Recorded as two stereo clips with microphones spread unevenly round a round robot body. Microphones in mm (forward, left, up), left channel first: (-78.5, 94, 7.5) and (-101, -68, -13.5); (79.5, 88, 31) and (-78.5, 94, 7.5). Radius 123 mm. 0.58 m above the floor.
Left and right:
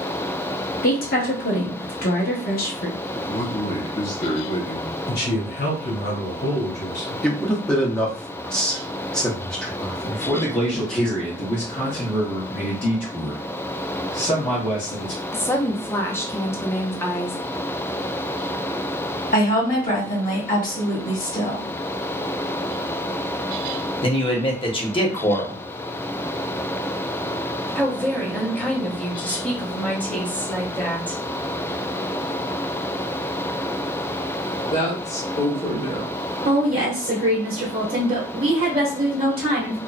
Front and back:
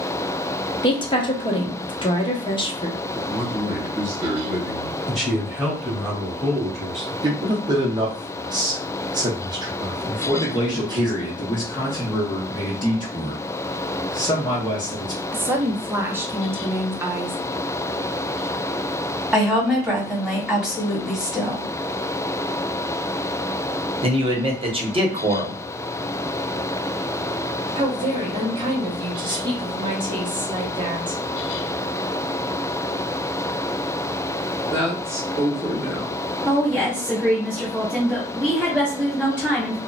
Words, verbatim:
Baked batter pudding, dried or fresh fruit. What right is there, lady? And she had helped him out of a hole, Joseph. It would have been enough, said Mister Buffett. Before the glacial period, the Wisconsin River made a detour, some mile west of its... A sudden flash came into the man's eyes. I held my breath and lay absolutely still. Then you admit that you did quarrel. How very unkind of you to speak of my tastes like that. That's over now. Oh yes, agreed Mister Fulton, but we had best lose no time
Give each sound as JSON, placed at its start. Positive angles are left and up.
{"t": 0.8, "sound": "a woman speaking", "azimuth_deg": 60, "distance_m": 0.9}
{"t": 3.1, "sound": "a man speaking", "azimuth_deg": 105, "distance_m": 1.8}
{"t": 5.1, "sound": "a man speaking", "azimuth_deg": 95, "distance_m": 1.6}
{"t": 7.2, "sound": "a man speaking", "azimuth_deg": 175, "distance_m": 0.7}
{"t": 10.1, "sound": "a man speaking", "azimuth_deg": 50, "distance_m": 1.0}
{"t": 15.3, "sound": "a woman speaking", "azimuth_deg": 155, "distance_m": 0.6}
{"t": 19.3, "sound": "a woman speaking", "azimuth_deg": 100, "distance_m": 1.8}
{"t": 24.0, "sound": "a man speaking", "azimuth_deg": 140, "distance_m": 0.9}
{"t": 27.8, "sound": "a woman speaking", "azimuth_deg": 165, "distance_m": 1.2}
{"t": 34.7, "sound": "a woman speaking", "azimuth_deg": 115, "distance_m": 1.7}
{"t": 36.5, "sound": "a woman speaking", "azimuth_deg": -110, "distance_m": 0.9}